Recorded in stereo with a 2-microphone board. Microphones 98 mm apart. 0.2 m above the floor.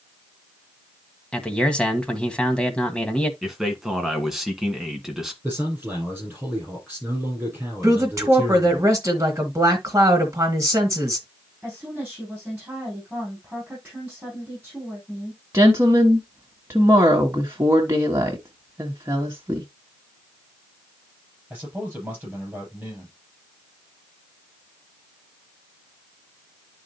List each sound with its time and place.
1.3 s a man speaking: 10° left (ahead or behind), 1.3 m
3.4 s a man speaking: 5° right (ahead or behind), 1.7 m
5.4 s a man speaking: 20° right (ahead or behind), 6.5 m
7.8 s a woman speaking: 30° right (ahead or behind), 2 m
11.6 s a woman speaking: 15° right (ahead or behind), 7.5 m
15.5 s a woman speaking: 30° right (ahead or behind), 1.3 m
21.5 s a man speaking: 15° right (ahead or behind), 6 m